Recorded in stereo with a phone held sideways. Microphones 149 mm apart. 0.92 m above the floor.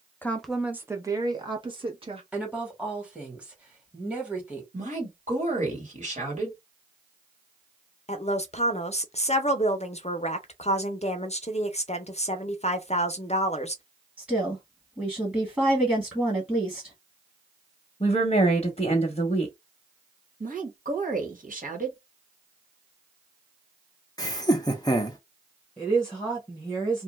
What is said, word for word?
Compliments the very opposite to... And above all things, never think... My gory, he shouted. At Los Panos, several buildings were wrecked, causing damage to the extent of seventy-five thousand dollars. Still, we shall be five against one at least. We were married at the end of the week. My gory, he shouted. It is hot in here, isn't it?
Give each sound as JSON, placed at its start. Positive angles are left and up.
{"t": 0.2, "sound": "a woman speaking", "side_deg": 15, "distance_m": 0.6}
{"t": 2.3, "sound": "a woman speaking", "side_deg": -5, "distance_m": 1.5}
{"t": 4.7, "sound": "a woman speaking", "side_deg": -55, "distance_m": 1.6}
{"t": 8.1, "sound": "a woman speaking", "side_deg": 45, "distance_m": 0.7}
{"t": 14.2, "sound": "a woman speaking", "side_deg": -10, "distance_m": 1.0}
{"t": 18.0, "sound": "a woman speaking", "side_deg": 45, "distance_m": 0.7}
{"t": 20.4, "sound": "a woman speaking", "side_deg": -60, "distance_m": 1.3}
{"t": 24.2, "sound": "laughter", "side_deg": 25, "distance_m": 0.5}
{"t": 25.8, "sound": "a woman speaking", "side_deg": 5, "distance_m": 1.1}